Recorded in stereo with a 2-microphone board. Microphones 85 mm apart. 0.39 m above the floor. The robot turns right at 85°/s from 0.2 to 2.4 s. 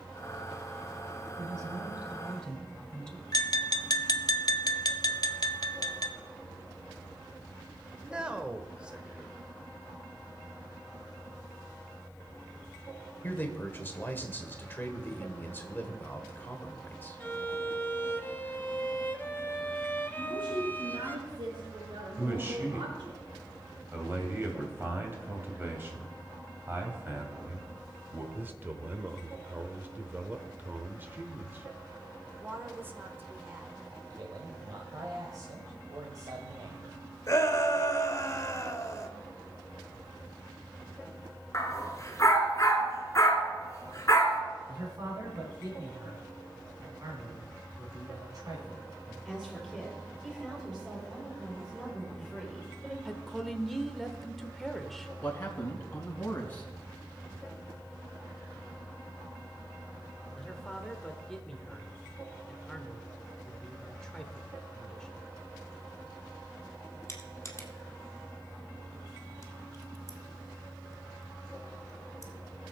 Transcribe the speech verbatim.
No. Here they purchased licenses to trade with the Indians who live about the copper mines. Who is she? A lady of refined cultivation, high family. What this dilemma always developed Tom's genius. Water was not to be had. Killing, not by accident, or in sudden Her father, but giving her an army would be a trifle. As for Kid, he found himself all alone with no one free. Had Coligny left them to perish? What happened on the Horus? Her father, but give me her an army would be a trifle condition.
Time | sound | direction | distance
1.4 | a woman speaking | 75° right | 2 m
3.3 | tapping | 50° left (ahead or behind) | 0.7 m
8.0 | a man speaking | 10° right (ahead or behind) | 1.0 m
13.2 | a man speaking | 25° left (ahead or behind) | 1.4 m
17.2 | a violin | 25° left (ahead or behind) | 0.7 m
20.2 | a woman speaking | 80° right | 5 m
22.2 | a man speaking | 25° right (ahead or behind) | 2.5 m
28.3 | a man speaking | 25° right (ahead or behind) | 0.9 m
32.4 | a woman speaking | 25° right (ahead or behind) | 1.2 m
34.1 | a man speaking | 55° right (ahead or behind) | 1.4 m
37.3 | a shout | 40° left (ahead or behind) | 1.2 m
41.5 | a dog barking | 40° left (ahead or behind) | 1.9 m
44.7 | a man speaking | 50° right (ahead or behind) | 3.5 m
49.2 | a woman speaking | 10° right (ahead or behind) | 7 m
53.0 | a woman speaking | centre (ahead or behind) | 0.8 m
55.2 | a man speaking | 20° left (ahead or behind) | 3.5 m
60.4 | a man speaking | 10° left (ahead or behind) | 1.1 m
67.1 | crushing | 35° left (ahead or behind) | 2 m